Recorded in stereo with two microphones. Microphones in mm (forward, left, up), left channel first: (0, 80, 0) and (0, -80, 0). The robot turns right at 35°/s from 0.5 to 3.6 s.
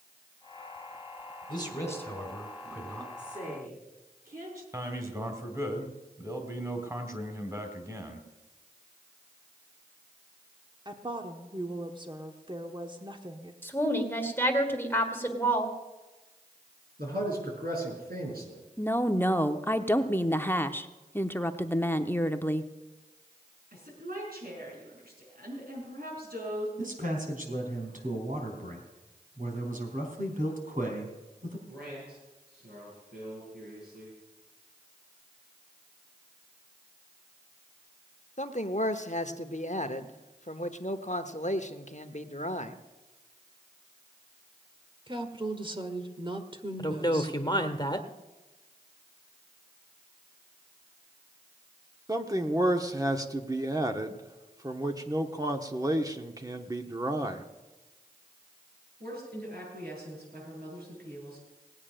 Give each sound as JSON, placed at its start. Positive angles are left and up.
{"t": 1.5, "sound": "a man speaking", "azimuth_deg": 150, "distance_m": 3.5}
{"t": 3.2, "sound": "a woman speaking", "side_deg": -45, "distance_m": 6.5}
{"t": 4.7, "sound": "a man speaking", "side_deg": -20, "distance_m": 2.5}
{"t": 10.8, "sound": "a woman speaking", "side_deg": -30, "distance_m": 1.0}
{"t": 13.6, "sound": "a woman speaking", "side_deg": 15, "distance_m": 2.0}
{"t": 17.0, "sound": "a man speaking", "side_deg": -70, "distance_m": 6.0}
{"t": 18.8, "sound": "a woman speaking", "side_deg": 15, "distance_m": 0.7}
{"t": 23.7, "sound": "a woman speaking", "side_deg": -70, "distance_m": 5.5}
{"t": 26.8, "sound": "a man speaking", "side_deg": -55, "distance_m": 4.0}
{"t": 31.7, "sound": "a man speaking", "side_deg": -85, "distance_m": 9.5}
{"t": 38.4, "sound": "a man speaking", "side_deg": 50, "distance_m": 1.0}
{"t": 45.1, "sound": "a woman speaking", "side_deg": -30, "distance_m": 1.5}
{"t": 46.8, "sound": "a woman speaking", "side_deg": 25, "distance_m": 1.2}
{"t": 52.1, "sound": "a man speaking", "side_deg": -20, "distance_m": 1.0}
{"t": 59.0, "sound": "a woman speaking", "side_deg": -80, "distance_m": 9.0}